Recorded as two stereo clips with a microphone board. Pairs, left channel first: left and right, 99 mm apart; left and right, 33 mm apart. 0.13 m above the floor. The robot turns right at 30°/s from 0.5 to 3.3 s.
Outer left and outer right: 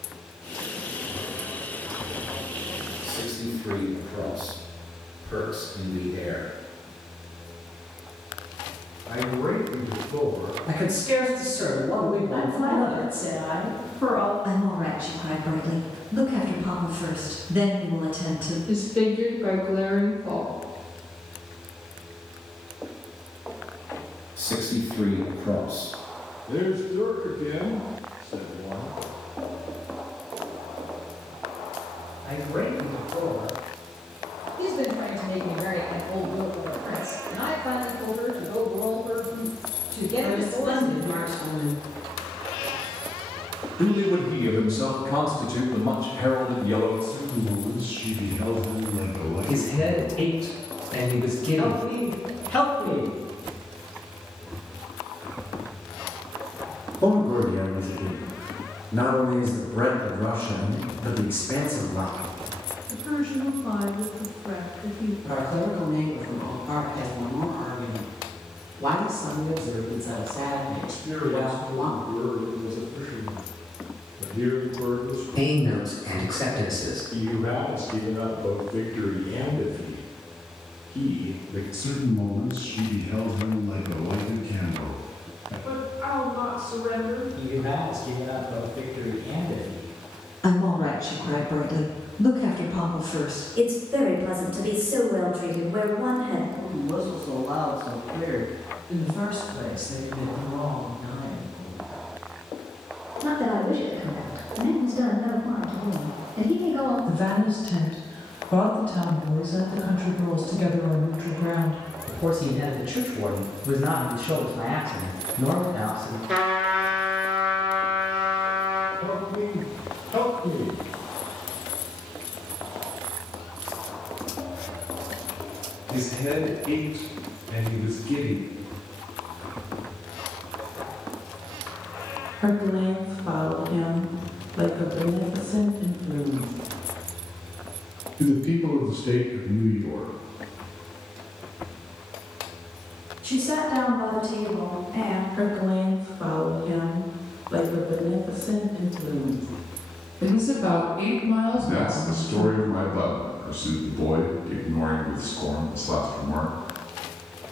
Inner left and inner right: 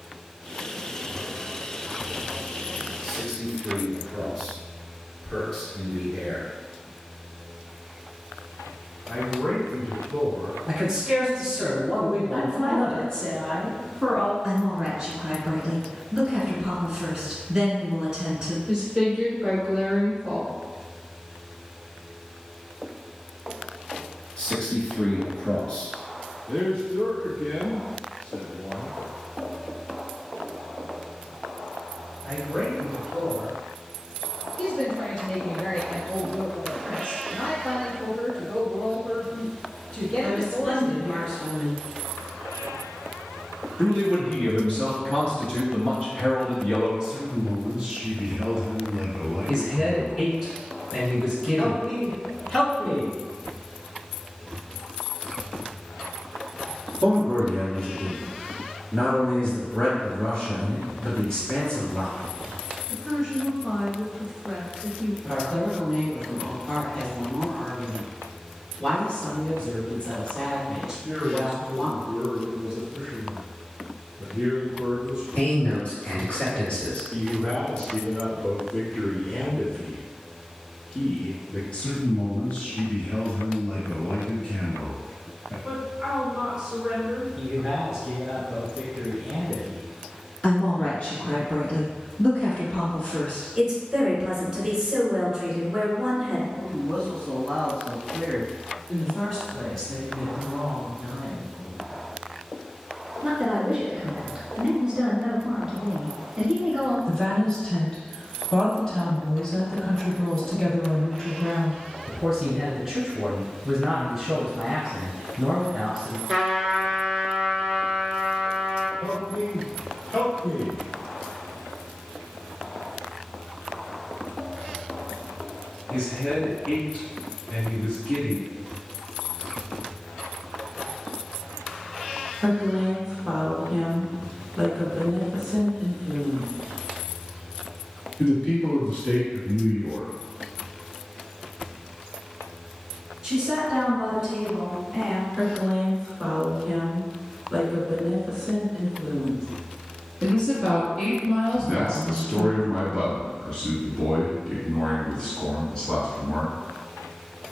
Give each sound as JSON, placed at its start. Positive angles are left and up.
{"t": 3.0, "sound": "a man speaking", "side_deg": -5, "distance_m": 1.3}
{"t": 9.1, "sound": "a man speaking", "side_deg": 25, "distance_m": 1.7}
{"t": 10.7, "sound": "a man speaking", "side_deg": -15, "distance_m": 1.3}
{"t": 12.3, "sound": "a woman speaking", "side_deg": 20, "distance_m": 1.2}
{"t": 14.4, "sound": "a woman speaking", "side_deg": -20, "distance_m": 1.6}
{"t": 18.7, "sound": "a woman speaking", "side_deg": 5, "distance_m": 1.5}
{"t": 24.4, "sound": "a man speaking", "side_deg": 25, "distance_m": 1.6}
{"t": 26.5, "sound": "a man speaking", "side_deg": 35, "distance_m": 1.9}
{"t": 32.2, "sound": "a man speaking", "side_deg": 15, "distance_m": 1.4}
{"t": 34.6, "sound": "a woman speaking", "side_deg": 30, "distance_m": 1.1}
{"t": 40.2, "sound": "a woman speaking", "side_deg": 20, "distance_m": 1.7}
{"t": 43.8, "sound": "a man speaking", "side_deg": 40, "distance_m": 1.4}
{"t": 47.0, "sound": "a man speaking", "side_deg": -20, "distance_m": 1.1}
{"t": 49.5, "sound": "a man speaking", "side_deg": 10, "distance_m": 1.5}
{"t": 51.6, "sound": "a man speaking", "side_deg": 10, "distance_m": 1.1}
{"t": 57.0, "sound": "a man speaking", "side_deg": 25, "distance_m": 1.8}
{"t": 62.9, "sound": "a woman speaking", "side_deg": 10, "distance_m": 1.2}
{"t": 65.2, "sound": "a woman speaking", "side_deg": 35, "distance_m": 1.7}
{"t": 70.9, "sound": "a man speaking", "side_deg": -10, "distance_m": 1.9}
{"t": 75.3, "sound": "a man speaking", "side_deg": 45, "distance_m": 1.8}
{"t": 77.1, "sound": "a man speaking", "side_deg": 25, "distance_m": 1.1}
{"t": 81.7, "sound": "a man speaking", "side_deg": 30, "distance_m": 1.6}
{"t": 85.6, "sound": "a woman speaking", "side_deg": -20, "distance_m": 1.1}
{"t": 87.4, "sound": "a man speaking", "side_deg": -5, "distance_m": 1.6}
{"t": 90.4, "sound": "a woman speaking", "side_deg": 40, "distance_m": 1.3}
{"t": 93.5, "sound": "a woman speaking", "side_deg": -20, "distance_m": 1.2}
{"t": 96.5, "sound": "a man speaking", "side_deg": 30, "distance_m": 1.8}
{"t": 98.9, "sound": "a woman speaking", "side_deg": 15, "distance_m": 1.1}
{"t": 103.2, "sound": "a woman speaking", "side_deg": -20, "distance_m": 1.4}
{"t": 107.0, "sound": "a woman speaking", "side_deg": 15, "distance_m": 1.4}
{"t": 112.1, "sound": "a man speaking", "side_deg": -15, "distance_m": 1.4}
{"t": 116.3, "sound": "a trumpet", "side_deg": -5, "distance_m": 0.7}
{"t": 119.0, "sound": "a man speaking", "side_deg": 40, "distance_m": 1.9}
{"t": 125.9, "sound": "a man speaking", "side_deg": 25, "distance_m": 1.6}
{"t": 132.4, "sound": "a woman speaking", "side_deg": -20, "distance_m": 1.1}
{"t": 138.2, "sound": "a man speaking", "side_deg": 35, "distance_m": 1.9}
{"t": 143.2, "sound": "a woman speaking", "side_deg": -20, "distance_m": 1.3}
{"t": 145.3, "sound": "a woman speaking", "side_deg": -5, "distance_m": 1.4}
{"t": 150.2, "sound": "a woman speaking", "side_deg": 25, "distance_m": 1.3}
{"t": 151.5, "sound": "a man speaking", "side_deg": 25, "distance_m": 1.4}